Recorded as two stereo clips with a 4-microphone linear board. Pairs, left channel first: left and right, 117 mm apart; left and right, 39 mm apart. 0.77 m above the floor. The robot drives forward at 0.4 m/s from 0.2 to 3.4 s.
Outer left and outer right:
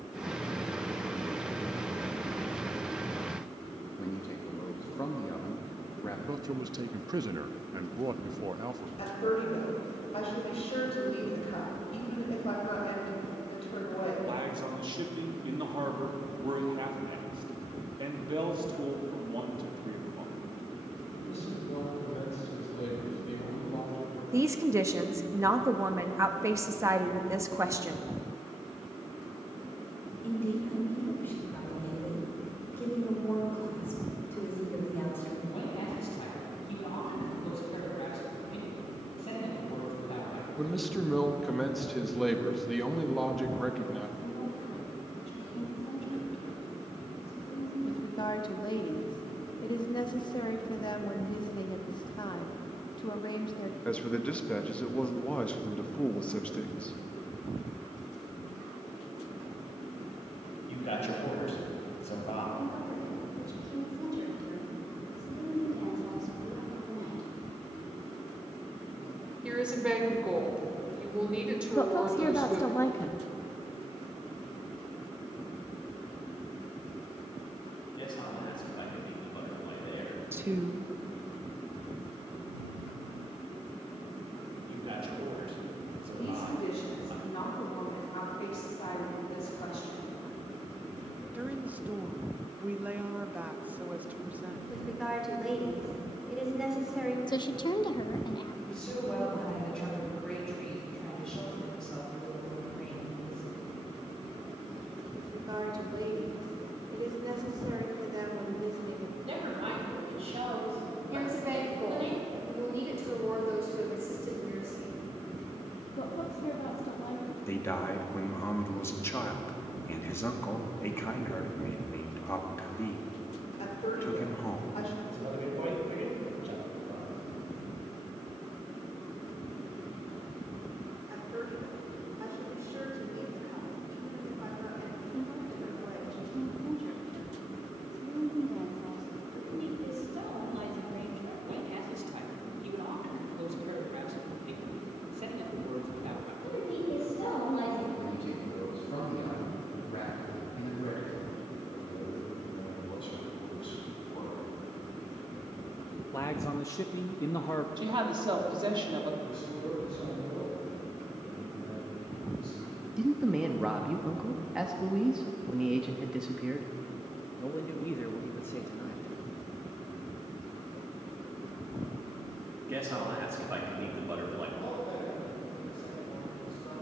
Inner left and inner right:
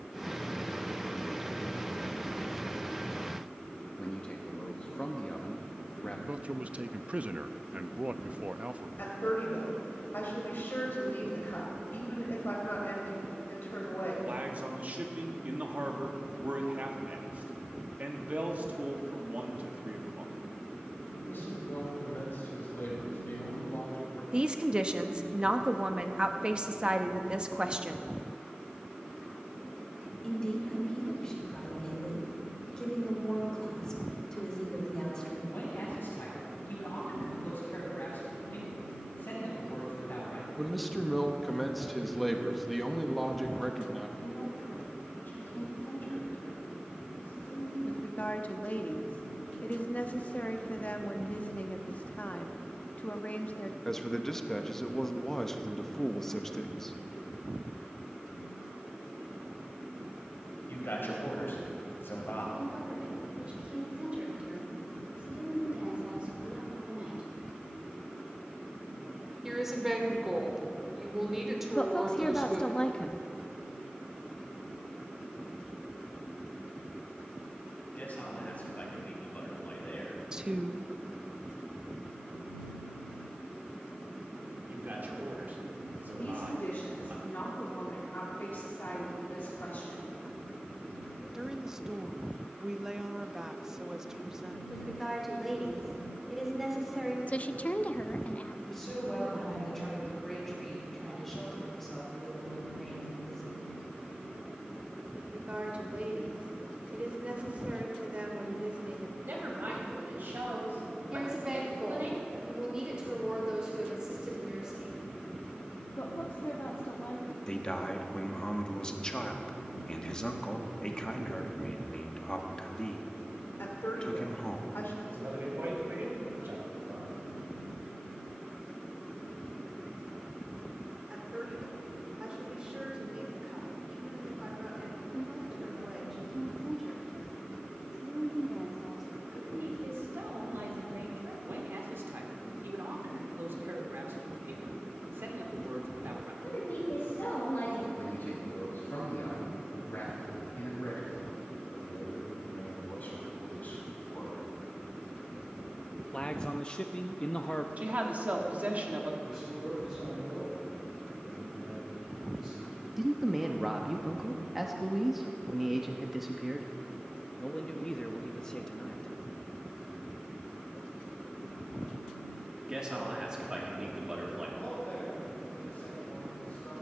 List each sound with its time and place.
4.0 s a man speaking: 30° left (ahead or behind), 0.8 m
6.3 s a man speaking: 35° right (ahead or behind), 0.5 m
9.0 s a woman speaking: 60° left (ahead or behind), 3.5 m
14.3 s a man speaking: 45° right (ahead or behind), 1.6 m
21.1 s a man speaking: 70° left (ahead or behind), 4 m
24.3 s a woman speaking: 25° right (ahead or behind), 0.9 m
30.2 s a woman speaking: 20° left (ahead or behind), 3.5 m
35.5 s a man speaking: 60° left (ahead or behind), 6.5 m
40.6 s a man speaking: centre (ahead or behind), 1.2 m
44.2 s a woman speaking: 65° left (ahead or behind), 5 m
47.8 s a woman speaking: 40° left (ahead or behind), 0.9 m
53.9 s a man speaking: 10° left (ahead or behind), 0.8 m
60.7 s a man speaking: 70° left (ahead or behind), 3.5 m
62.5 s a woman speaking: 35° right (ahead or behind), 4 m
69.4 s a woman speaking: 10° right (ahead or behind), 2.5 m
71.7 s a woman speaking: 25° left (ahead or behind), 0.7 m
77.9 s a man speaking: 45° left (ahead or behind), 4 m
80.3 s a woman speaking: 20° right (ahead or behind), 0.8 m
84.7 s a man speaking: 55° right (ahead or behind), 2.5 m
86.2 s a woman speaking: 60° left (ahead or behind), 2.5 m
91.3 s a woman speaking: 15° right (ahead or behind), 0.8 m
94.7 s a woman speaking: 5° right (ahead or behind), 2 m
97.3 s a woman speaking: 40° left (ahead or behind), 0.7 m
98.7 s a woman speaking: centre (ahead or behind), 5.5 m
105.1 s a woman speaking: 35° right (ahead or behind), 2.5 m
109.2 s a woman speaking: 60° right (ahead or behind), 4 m
111.1 s a woman speaking: 25° right (ahead or behind), 1.5 m
115.9 s a woman speaking: 70° left (ahead or behind), 1.1 m
117.5 s a man speaking: 20° left (ahead or behind), 1.4 m
123.6 s a woman speaking: 70° left (ahead or behind), 2.5 m
125.0 s a man speaking: 75° right (ahead or behind), 4 m
131.1 s a woman speaking: 25° right (ahead or behind), 2.5 m
135.1 s a woman speaking: 5° right (ahead or behind), 1.2 m
139.3 s a woman speaking: 80° right, 3.5 m
141.4 s a man speaking: 70° right (ahead or behind), 2 m
146.4 s a woman speaking: 75° left (ahead or behind), 3.5 m
147.9 s a man speaking: 75° left (ahead or behind), 5 m
151.7 s a man speaking: 50° left (ahead or behind), 4.5 m
156.1 s a man speaking: 30° left (ahead or behind), 0.5 m
157.8 s a woman speaking: 45° right (ahead or behind), 1.8 m
159.2 s a man speaking: 20° right (ahead or behind), 5.5 m
163.0 s a man speaking: 5° right (ahead or behind), 0.8 m
167.4 s a man speaking: 20° left (ahead or behind), 0.7 m
172.6 s a man speaking: 20° right (ahead or behind), 1.9 m
174.6 s a man speaking: 45° left (ahead or behind), 4.5 m